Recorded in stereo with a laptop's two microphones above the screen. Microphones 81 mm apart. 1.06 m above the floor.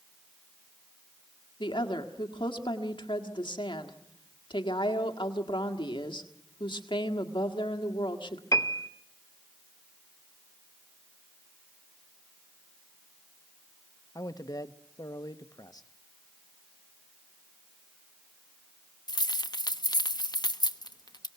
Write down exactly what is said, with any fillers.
The other, who close by me treads the sand, Tegaio Aldobrandi is, whose fame above there in the world should... I went to bed thoroughly depressed.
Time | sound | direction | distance
1.6 | a woman speaking | 80° left | 1.8 m
8.5 | a piano | 40° left (ahead or behind) | 1.0 m
14.2 | a man speaking | 50° left (ahead or behind) | 1.0 m
19.1 | keys jangling | 55° left (ahead or behind) | 0.9 m